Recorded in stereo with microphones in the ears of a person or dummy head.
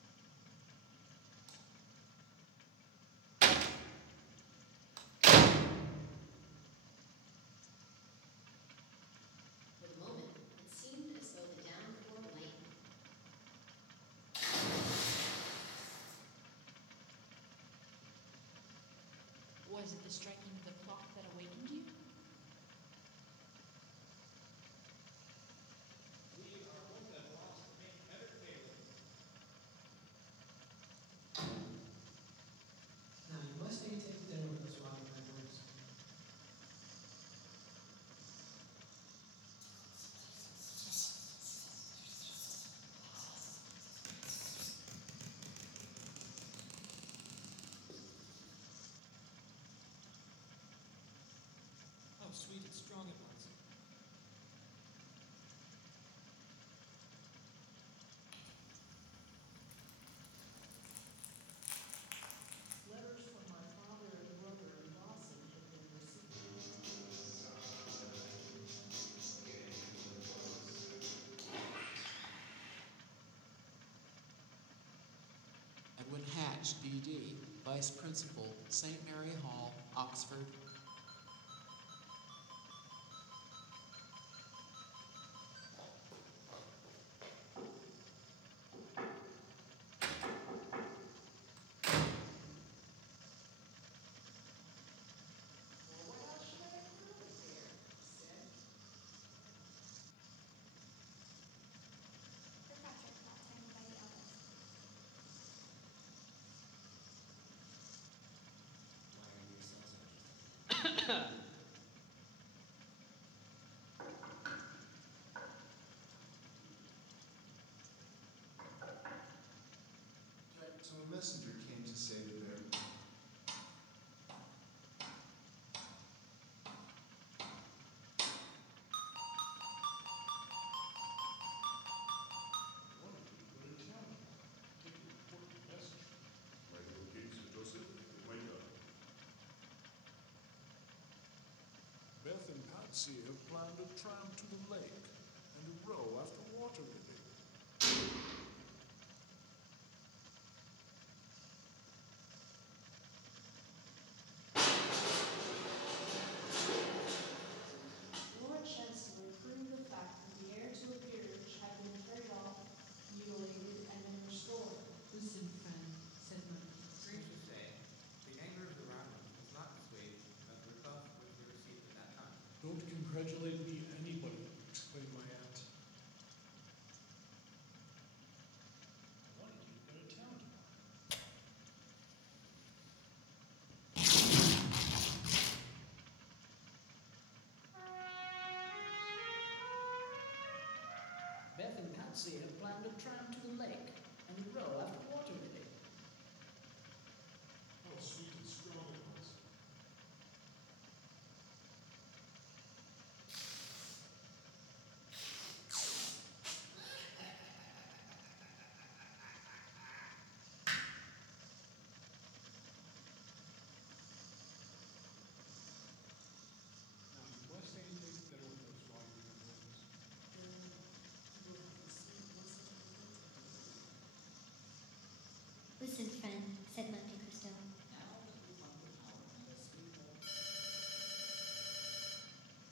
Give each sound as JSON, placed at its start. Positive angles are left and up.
{"t": 1.5, "sound": "a splash", "side_deg": -65, "distance_m": 1.7}
{"t": 3.4, "sound": "a door slam", "side_deg": -40, "distance_m": 0.6}
{"t": 9.8, "sound": "a woman speaking", "side_deg": 35, "distance_m": 3.5}
{"t": 14.3, "sound": "a splash", "side_deg": 35, "distance_m": 3.0}
{"t": 19.6, "sound": "a woman speaking", "side_deg": -50, "distance_m": 1.0}
{"t": 26.3, "sound": "a man speaking", "side_deg": 40, "distance_m": 2.5}
{"t": 31.3, "sound": "a door slam", "side_deg": -65, "distance_m": 3.5}
{"t": 33.2, "sound": "a man speaking", "side_deg": -60, "distance_m": 4.0}
{"t": 39.6, "sound": "whispering", "side_deg": 25, "distance_m": 1.3}
{"t": 43.7, "sound": "a zipper", "side_deg": -55, "distance_m": 0.9}
{"t": 47.9, "sound": "writing", "side_deg": 0, "distance_m": 1.6}
{"t": 52.2, "sound": "a man speaking", "side_deg": 60, "distance_m": 1.2}
{"t": 58.3, "sound": "crumpling", "side_deg": 50, "distance_m": 1.1}
{"t": 62.9, "sound": "a woman speaking", "side_deg": -30, "distance_m": 1.8}
{"t": 66.3, "sound": "a guitar", "side_deg": -25, "distance_m": 1.7}
{"t": 71.4, "sound": "a squeak", "side_deg": 10, "distance_m": 2.0}
{"t": 76.0, "sound": "a woman speaking", "side_deg": -80, "distance_m": 0.9}
{"t": 80.7, "sound": "a ringtone", "side_deg": -25, "distance_m": 2.5}
{"t": 85.7, "sound": "running footsteps", "side_deg": -15, "distance_m": 1.8}
{"t": 87.5, "sound": "knocking", "side_deg": -25, "distance_m": 3.5}
{"t": 90.0, "sound": "a door slam", "side_deg": -45, "distance_m": 0.5}
{"t": 95.9, "sound": "a woman speaking", "side_deg": -20, "distance_m": 3.0}
{"t": 102.7, "sound": "a woman speaking", "side_deg": 40, "distance_m": 1.4}
{"t": 109.1, "sound": "a man speaking", "side_deg": -80, "distance_m": 3.5}
{"t": 110.7, "sound": "a cough", "side_deg": 5, "distance_m": 0.7}
{"t": 114.0, "sound": "knocking", "side_deg": -85, "distance_m": 3.5}
{"t": 120.8, "sound": "a man speaking", "side_deg": -80, "distance_m": 2.0}
{"t": 122.7, "sound": "tapping", "side_deg": -35, "distance_m": 1.2}
{"t": 128.9, "sound": "a ringtone", "side_deg": -45, "distance_m": 2.0}
{"t": 132.8, "sound": "a man speaking", "side_deg": 30, "distance_m": 1.7}
{"t": 136.6, "sound": "a man speaking", "side_deg": 60, "distance_m": 2.0}
{"t": 142.2, "sound": "a man speaking", "side_deg": 75, "distance_m": 0.7}
{"t": 147.8, "sound": "a gunshot", "side_deg": -80, "distance_m": 3.0}
{"t": 154.6, "sound": "crushing", "side_deg": 5, "distance_m": 1.2}
{"t": 158.3, "sound": "a woman speaking", "side_deg": -85, "distance_m": 2.5}
{"t": 165.1, "sound": "a woman speaking", "side_deg": 65, "distance_m": 1.0}
{"t": 167.0, "sound": "a man speaking", "side_deg": 55, "distance_m": 1.4}
{"t": 172.6, "sound": "a man speaking", "side_deg": 45, "distance_m": 1.1}
{"t": 179.2, "sound": "a man speaking", "side_deg": -40, "distance_m": 1.9}
{"t": 181.1, "sound": "tearing paper", "side_deg": 65, "distance_m": 0.7}
{"t": 187.7, "sound": "a trumpet", "side_deg": -30, "distance_m": 3.5}
{"t": 191.5, "sound": "a man speaking", "side_deg": 55, "distance_m": 1.3}
{"t": 197.8, "sound": "a man speaking", "side_deg": 25, "distance_m": 3.5}
{"t": 203.3, "sound": "tape being pulled", "side_deg": 0, "distance_m": 1.1}
{"t": 206.7, "sound": "laughter", "side_deg": -85, "distance_m": 4.0}
{"t": 210.7, "sound": "hammering", "side_deg": -25, "distance_m": 1.9}
{"t": 217.1, "sound": "a man speaking", "side_deg": 10, "distance_m": 1.8}
{"t": 220.3, "sound": "a woman speaking", "side_deg": 60, "distance_m": 1.2}
{"t": 225.8, "sound": "a woman speaking", "side_deg": 5, "distance_m": 1.5}
{"t": 227.9, "sound": "a man speaking", "side_deg": 60, "distance_m": 1.9}
{"t": 230.2, "sound": "a ringtone", "side_deg": 30, "distance_m": 3.5}